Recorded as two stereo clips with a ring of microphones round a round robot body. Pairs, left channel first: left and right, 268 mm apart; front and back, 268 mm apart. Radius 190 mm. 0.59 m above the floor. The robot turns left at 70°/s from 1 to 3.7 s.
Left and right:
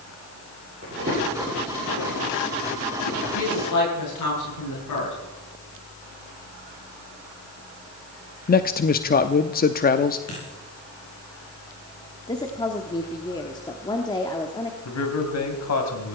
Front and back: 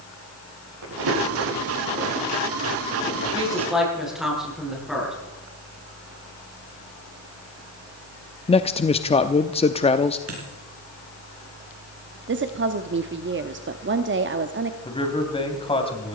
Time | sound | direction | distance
0.8 | crumpling | 150° right | 7.5 m
3.3 | a woman speaking | 115° left | 9 m
8.5 | a man speaking | 55° left | 0.8 m
10.3 | a dropped coin | 145° left | 7 m
12.3 | a woman speaking | 160° left | 0.9 m
14.8 | a man speaking | 70° left | 4 m